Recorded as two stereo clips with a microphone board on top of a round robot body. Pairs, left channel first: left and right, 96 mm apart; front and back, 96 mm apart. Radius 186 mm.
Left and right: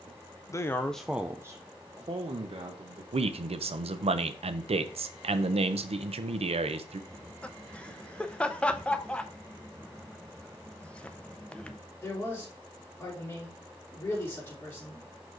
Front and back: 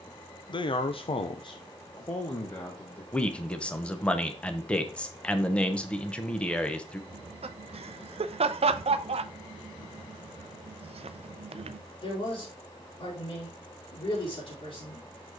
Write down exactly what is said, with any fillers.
They are as follows: calling that of the We can give sums of money and dates and the names of the intermediaries through. There was, pardon me, really such a person.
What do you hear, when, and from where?
0.5 s a man speaking: 35° left, 0.8 m; by 3.0 s 65° right, 1.7 m
3.1 s a man speaking: 80° right, 0.8 m
7.1 s laughter: 170° left, 0.5 m
12.0 s a man speaking: 20° left, 3.5 m